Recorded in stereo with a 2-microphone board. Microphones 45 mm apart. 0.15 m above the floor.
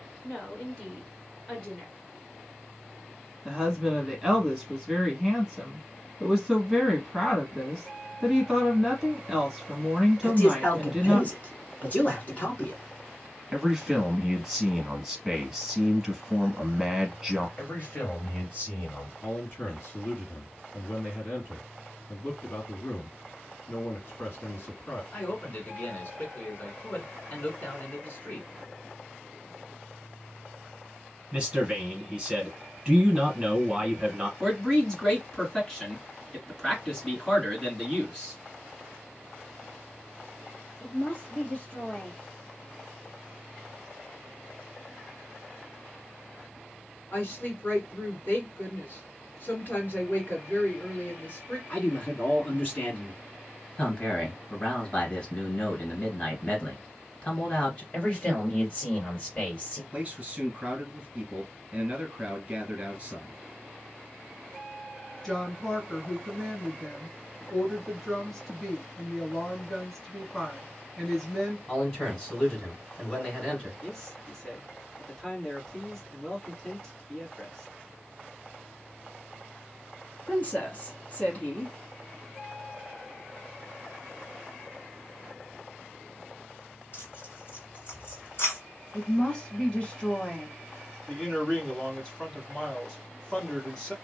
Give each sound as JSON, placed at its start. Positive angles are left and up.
{"t": 0.2, "sound": "a woman speaking", "side_deg": 25, "distance_m": 1.7}
{"t": 3.5, "sound": "a woman speaking", "side_deg": -10, "distance_m": 1.0}
{"t": 10.2, "sound": "a man speaking", "side_deg": 35, "distance_m": 1.5}
{"t": 13.5, "sound": "a man speaking", "side_deg": -10, "distance_m": 1.1}
{"t": 17.6, "sound": "a man speaking", "side_deg": 45, "distance_m": 2.5}
{"t": 19.2, "sound": "a man speaking", "side_deg": 50, "distance_m": 2.5}
{"t": 25.1, "sound": "a man speaking", "side_deg": 40, "distance_m": 1.6}
{"t": 31.3, "sound": "a man speaking", "side_deg": -20, "distance_m": 1.5}
{"t": 34.4, "sound": "a man speaking", "side_deg": 10, "distance_m": 2.0}
{"t": 40.8, "sound": "a woman speaking", "side_deg": 20, "distance_m": 1.9}
{"t": 47.1, "sound": "a woman speaking", "side_deg": 45, "distance_m": 2.0}
{"t": 51.7, "sound": "a man speaking", "side_deg": 30, "distance_m": 1.8}
{"t": 53.8, "sound": "a man speaking", "side_deg": 25, "distance_m": 2.0}
{"t": 57.9, "sound": "a man speaking", "side_deg": 25, "distance_m": 2.0}
{"t": 59.9, "sound": "a man speaking", "side_deg": -25, "distance_m": 1.7}
{"t": 65.2, "sound": "a woman speaking", "side_deg": 15, "distance_m": 1.7}
{"t": 71.7, "sound": "a man speaking", "side_deg": 25, "distance_m": 1.8}
{"t": 73.8, "sound": "a man speaking", "side_deg": 15, "distance_m": 2.0}
{"t": 80.3, "sound": "a woman speaking", "side_deg": 35, "distance_m": 1.4}
{"t": 86.9, "sound": "tearing paper", "side_deg": 50, "distance_m": 2.0}
{"t": 88.9, "sound": "a woman speaking", "side_deg": 20, "distance_m": 1.1}
{"t": 91.1, "sound": "a man speaking", "side_deg": 15, "distance_m": 1.3}